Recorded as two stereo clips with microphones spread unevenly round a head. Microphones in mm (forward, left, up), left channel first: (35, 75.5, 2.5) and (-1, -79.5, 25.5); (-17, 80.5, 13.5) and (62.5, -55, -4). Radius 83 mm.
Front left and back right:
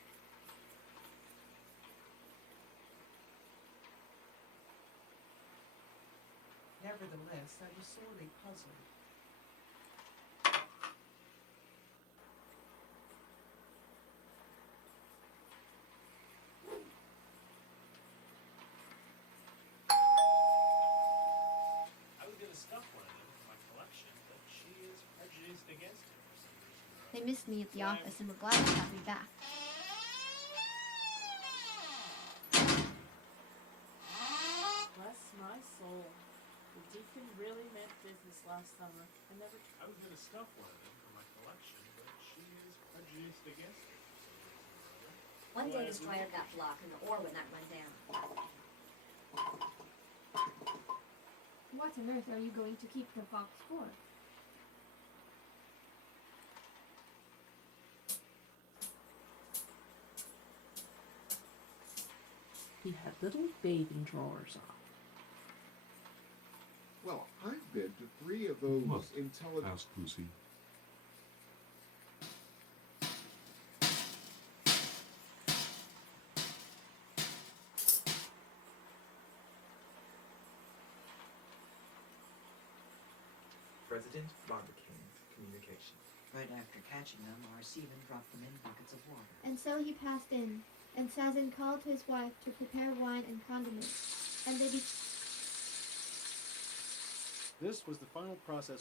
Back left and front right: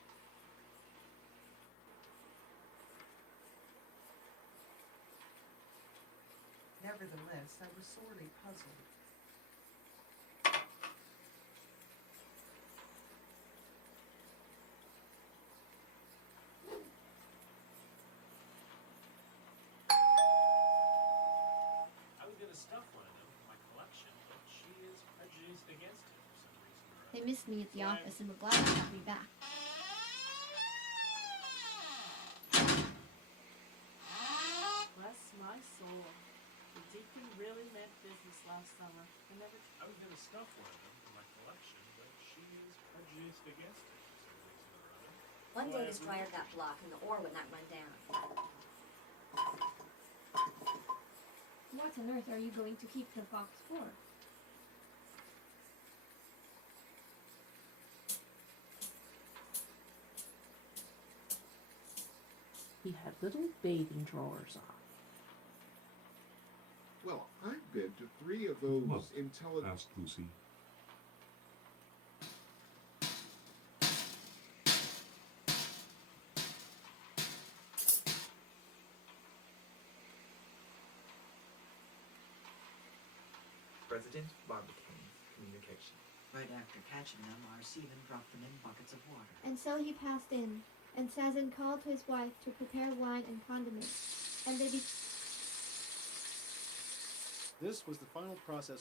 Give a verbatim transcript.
Nevertheless, I was sorely puzzled. I was going to stuff one of them in my collection, but she is prejudiced against it for some reason. Right? They missed me at the well, office and were glad to have me back. Bless my soul. The deacon really meant business last summer. I never. I was going to stuff one of them in my collection, but she is prejudiced against it for some reason or other. One day destroyer got blocked and the ore would not run down. What on earth are you going to keep the fox for? He had little bathing drawers on. Well, I've been to three of those what? intelligent... asked Lucy. President Barbicane's communication. Right after catching them, our seaman dropped them in buckets of water. And so he passed in, and Sazin called to his wife to prepare wine and condiments, and they be... This was the final process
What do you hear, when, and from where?
6.8 s a woman speaking: 105° left, 2.5 m
10.4 s dishes clattering: 75° left, 0.6 m
16.6 s a whoosh: straight behind, 0.9 m
19.9 s a doorbell: 65° right, 0.9 m
22.2 s a man speaking: 110° left, 2.5 m
27.1 s a woman speaking: 5° right, 0.7 m
28.5 s a door slam: 125° left, 1.2 m
35.0 s a woman speaking: 140° left, 1.5 m
39.8 s a man speaking: 125° left, 1.6 m
45.5 s a woman speaking: 115° left, 2.5 m
48.1 s knocking: 140° left, 1.2 m
51.7 s a woman speaking: 70° left, 1.7 m
58.1 s a dropped coin: 150° left, 1.0 m
62.8 s a woman speaking: 55° left, 0.5 m
67.0 s a man speaking: 145° left, 0.8 m
68.7 s a man speaking: 50° right, 1.2 m
72.2 s a rattle: 120° left, 0.8 m
77.8 s scissors: 55° left, 1.2 m
83.9 s a man speaking: 115° left, 2.5 m
86.3 s a man speaking: 115° left, 1.9 m
89.4 s a woman speaking: 75° left, 2.5 m
93.8 s frying: 95° left, 2.5 m
97.6 s a man speaking: 15° left, 0.6 m